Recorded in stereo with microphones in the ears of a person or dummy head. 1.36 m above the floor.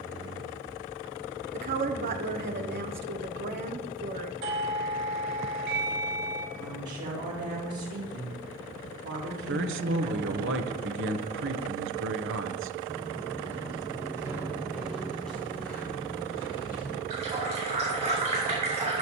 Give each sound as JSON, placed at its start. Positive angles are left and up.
{"t": 1.5, "sound": "a woman speaking", "side_deg": -45, "distance_m": 0.7}
{"t": 4.4, "sound": "a doorbell", "side_deg": -60, "distance_m": 1.4}
{"t": 6.6, "sound": "a woman speaking", "side_deg": -70, "distance_m": 2.5}
{"t": 9.5, "sound": "a man speaking", "side_deg": -60, "distance_m": 0.6}
{"t": 12.9, "sound": "footsteps", "side_deg": -40, "distance_m": 2.0}
{"t": 17.1, "sound": "a running tap", "side_deg": -30, "distance_m": 4.0}